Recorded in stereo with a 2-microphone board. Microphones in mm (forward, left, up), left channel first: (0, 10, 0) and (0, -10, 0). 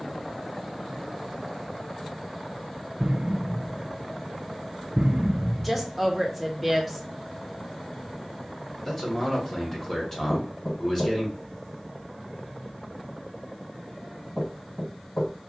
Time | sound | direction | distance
3.0 | an explosion | 45° right (ahead or behind) | 0.6 m
5.6 | a woman speaking | 5° left (ahead or behind) | 1.0 m
8.8 | a man speaking | 15° left (ahead or behind) | 1.7 m
10.3 | knocking | 35° left (ahead or behind) | 3 m